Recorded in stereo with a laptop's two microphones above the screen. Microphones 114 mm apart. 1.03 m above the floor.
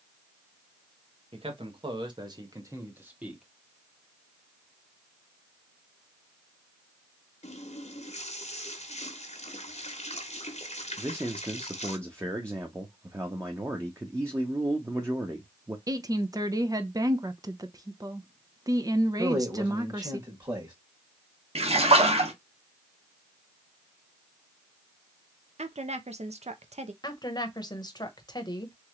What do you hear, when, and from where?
1.3 s a man speaking: 55° right (ahead or behind), 1.4 m; by 3.4 s 5° right (ahead or behind), 1.0 m
7.4 s a running tap: 75° left (ahead or behind), 0.9 m
11.0 s a man speaking: 25° right (ahead or behind), 1.0 m
15.9 s a woman speaking: 35° right (ahead or behind), 0.7 m
19.2 s a man speaking: 35° right (ahead or behind), 2 m
21.6 s a splash: 65° right (ahead or behind), 0.9 m
25.6 s a woman speaking: 75° right (ahead or behind), 0.6 m
27.0 s a woman speaking: 35° left (ahead or behind), 0.8 m